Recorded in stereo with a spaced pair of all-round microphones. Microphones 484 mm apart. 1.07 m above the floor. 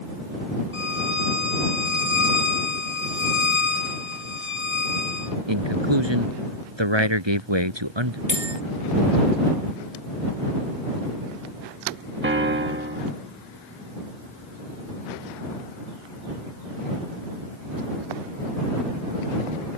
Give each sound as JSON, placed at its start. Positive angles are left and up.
{"t": 0.7, "sound": "a violin", "side_deg": -50}
{"t": 5.5, "sound": "a man speaking", "side_deg": -60}
{"t": 8.3, "sound": "a bell", "side_deg": 40}
{"t": 12.2, "sound": "a piano", "side_deg": -25}